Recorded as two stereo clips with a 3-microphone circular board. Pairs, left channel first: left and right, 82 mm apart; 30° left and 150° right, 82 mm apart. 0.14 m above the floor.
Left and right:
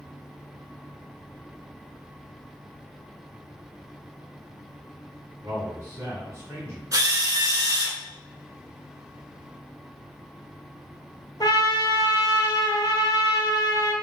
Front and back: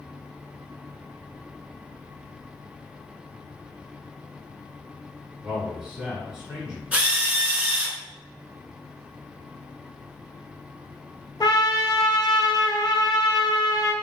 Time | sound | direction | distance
5.4 | a man speaking | 80° right | 1.6 m
6.9 | a drill | 85° right | 0.8 m
11.4 | a trumpet | 60° left | 0.6 m